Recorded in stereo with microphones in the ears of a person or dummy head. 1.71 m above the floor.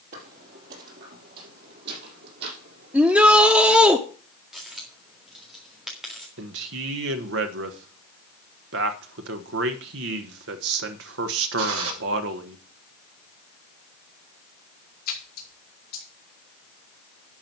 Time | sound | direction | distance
0.1 | footsteps | 55° right (ahead or behind) | 3 m
2.9 | a shout | 10° right (ahead or behind) | 0.9 m
4.5 | a dropped coin | 5° right (ahead or behind) | 1.8 m
6.4 | a man speaking | 65° right (ahead or behind) | 1.3 m
11.6 | a gunshot | 85° right | 5 m
15.1 | a splash | 65° left (ahead or behind) | 2 m